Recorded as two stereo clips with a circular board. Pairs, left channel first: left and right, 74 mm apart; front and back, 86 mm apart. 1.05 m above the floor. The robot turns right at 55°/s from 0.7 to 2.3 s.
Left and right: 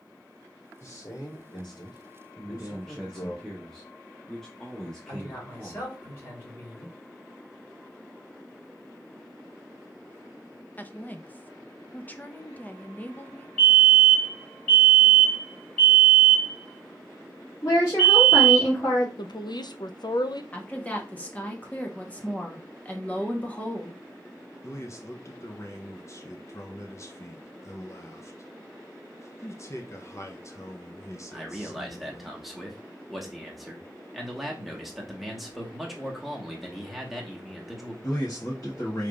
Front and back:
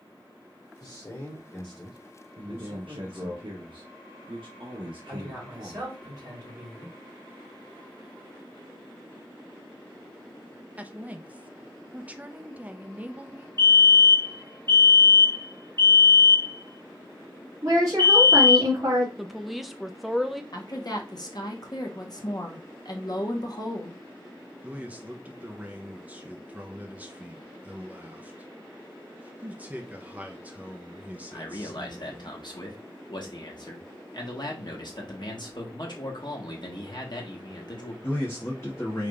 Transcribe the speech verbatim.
The same instant, he began to shed some tears, which always came I do not myself intend to be here. At length, returning day enabled me. Where's your home, Bunny? Inquired. The police were thoroughly. After that, the sky cleared once more, and lo and behold, Ilias looked at the ring which she had thrown at his feet and laughed. You take a high tone, he said. I realized that, Tom Swift, was the answer, and the lad noticed that the man spoke much more calmly than he had that evening at the door. Ilias looked at the ring.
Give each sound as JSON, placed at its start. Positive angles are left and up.
{"t": 0.8, "sound": "a man speaking", "azimuth_deg": 35, "distance_m": 3.0}
{"t": 2.4, "sound": "a man speaking", "azimuth_deg": 175, "distance_m": 0.9}
{"t": 5.1, "sound": "a man speaking", "azimuth_deg": 150, "distance_m": 3.0}
{"t": 10.8, "sound": "a woman speaking", "azimuth_deg": 130, "distance_m": 0.5}
{"t": 13.6, "sound": "a fire alarm", "azimuth_deg": 165, "distance_m": 2.0}
{"t": 17.6, "sound": "a woman speaking", "azimuth_deg": 125, "distance_m": 2.5}
{"t": 19.2, "sound": "a woman speaking", "azimuth_deg": 90, "distance_m": 0.5}
{"t": 20.5, "sound": "a woman speaking", "azimuth_deg": 25, "distance_m": 1.0}
{"t": 24.6, "sound": "a man speaking", "azimuth_deg": 115, "distance_m": 0.6}
{"t": 31.3, "sound": "a man speaking", "azimuth_deg": 0, "distance_m": 1.2}
{"t": 38.0, "sound": "a man speaking", "azimuth_deg": 55, "distance_m": 1.2}